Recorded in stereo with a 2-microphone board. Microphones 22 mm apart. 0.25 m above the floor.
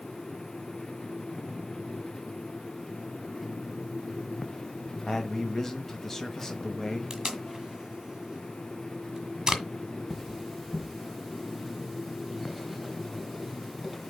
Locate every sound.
5.1 s a man speaking: 20° left (ahead or behind), 1.0 m
7.1 s tape being pulled: 25° right (ahead or behind), 1.6 m
10.1 s cutlery clinking: centre (ahead or behind), 4.5 m